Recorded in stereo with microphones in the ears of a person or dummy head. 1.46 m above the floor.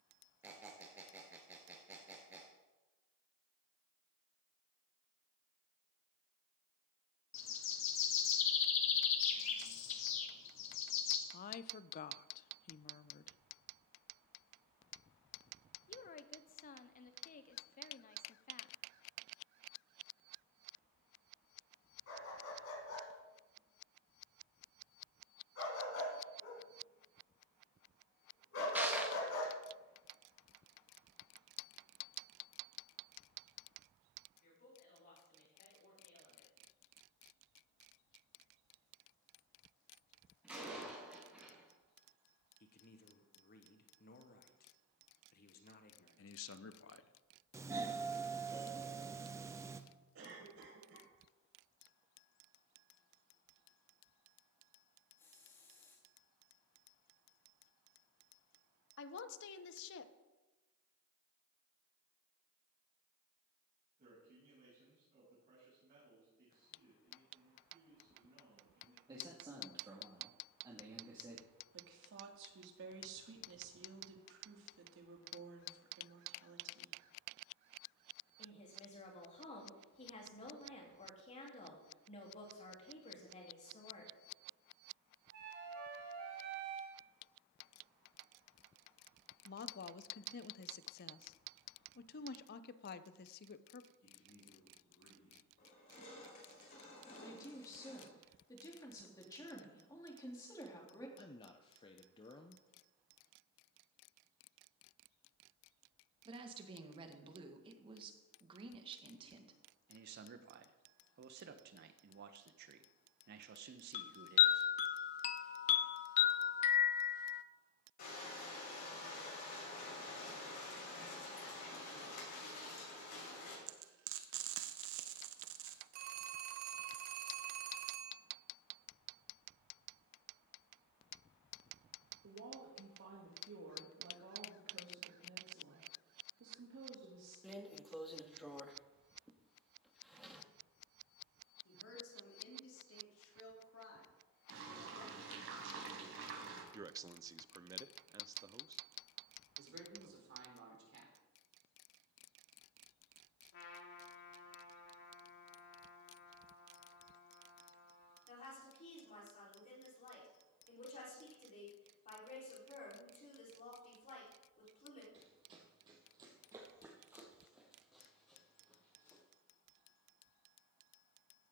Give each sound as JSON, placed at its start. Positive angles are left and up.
{"t": 0.4, "sound": "a squeak", "side_deg": -10, "distance_m": 3.0}
{"t": 7.3, "sound": "a bird", "side_deg": 45, "distance_m": 2.5}
{"t": 11.3, "sound": "a woman speaking", "side_deg": 45, "distance_m": 0.6}
{"t": 15.9, "sound": "a woman speaking", "side_deg": 40, "distance_m": 0.6}
{"t": 22.1, "sound": "a dog barking", "side_deg": 75, "distance_m": 4.5}
{"t": 28.8, "sound": "crushing", "side_deg": -10, "distance_m": 1.2}
{"t": 34.4, "sound": "a woman speaking", "side_deg": 50, "distance_m": 8.0}
{"t": 40.4, "sound": "a door slam", "side_deg": -5, "distance_m": 7.0}
{"t": 42.6, "sound": "a man speaking", "side_deg": 45, "distance_m": 1.3}
{"t": 46.2, "sound": "a man speaking", "side_deg": 70, "distance_m": 1.0}
{"t": 47.5, "sound": "a doorbell", "side_deg": -15, "distance_m": 0.7}
{"t": 50.1, "sound": "a cough", "side_deg": -80, "distance_m": 5.5}
{"t": 55.2, "sound": "a hiss", "side_deg": 10, "distance_m": 2.0}
{"t": 59.0, "sound": "a woman speaking", "side_deg": 70, "distance_m": 1.0}
{"t": 64.0, "sound": "a man speaking", "side_deg": -45, "distance_m": 7.5}
{"t": 69.1, "sound": "a man speaking", "side_deg": -20, "distance_m": 2.0}
{"t": 71.7, "sound": "a woman speaking", "side_deg": -70, "distance_m": 2.5}
{"t": 78.4, "sound": "a woman speaking", "side_deg": 35, "distance_m": 3.5}
{"t": 85.3, "sound": "a flute", "side_deg": -60, "distance_m": 2.5}
{"t": 89.5, "sound": "a woman speaking", "side_deg": 60, "distance_m": 0.8}
{"t": 94.0, "sound": "a man speaking", "side_deg": 80, "distance_m": 5.5}
{"t": 95.6, "sound": "crushing", "side_deg": 50, "distance_m": 4.5}
{"t": 97.1, "sound": "a woman speaking", "side_deg": 20, "distance_m": 3.0}
{"t": 101.2, "sound": "a man speaking", "side_deg": 30, "distance_m": 0.8}
{"t": 106.2, "sound": "a woman speaking", "side_deg": -30, "distance_m": 1.8}
{"t": 109.9, "sound": "a man speaking", "side_deg": -55, "distance_m": 1.1}
{"t": 113.9, "sound": "a chime", "side_deg": 40, "distance_m": 0.8}
{"t": 118.0, "sound": "crushing", "side_deg": 55, "distance_m": 7.5}
{"t": 123.7, "sound": "frying", "side_deg": -70, "distance_m": 0.9}
{"t": 125.9, "sound": "a phone ringing", "side_deg": -55, "distance_m": 0.8}
{"t": 132.2, "sound": "a woman speaking", "side_deg": -80, "distance_m": 2.5}
{"t": 137.4, "sound": "a drawer", "side_deg": 0, "distance_m": 1.4}
{"t": 141.7, "sound": "a woman speaking", "side_deg": 85, "distance_m": 3.0}
{"t": 144.5, "sound": "boiling", "side_deg": -75, "distance_m": 4.0}
{"t": 146.7, "sound": "a man speaking", "side_deg": -15, "distance_m": 0.5}
{"t": 149.6, "sound": "a man speaking", "side_deg": -75, "distance_m": 4.0}
{"t": 153.5, "sound": "a trumpet", "side_deg": 60, "distance_m": 2.0}
{"t": 158.3, "sound": "a woman speaking", "side_deg": 40, "distance_m": 4.5}
{"t": 165.1, "sound": "running footsteps", "side_deg": -35, "distance_m": 3.5}